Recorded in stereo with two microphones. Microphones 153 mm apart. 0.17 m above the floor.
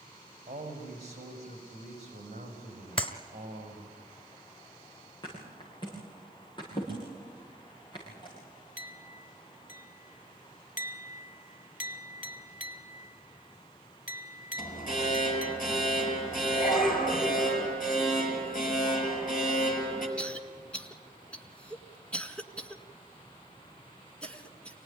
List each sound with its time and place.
0.5 s a man speaking: 50° right (ahead or behind), 7.5 m
3.0 s a clap: 35° left (ahead or behind), 1.8 m
5.2 s a thud: 30° left (ahead or behind), 9 m
8.8 s a clink: 60° left (ahead or behind), 1.2 m
14.6 s an alarm: 60° left (ahead or behind), 5 m
20.2 s a cough: 5° left (ahead or behind), 1.9 m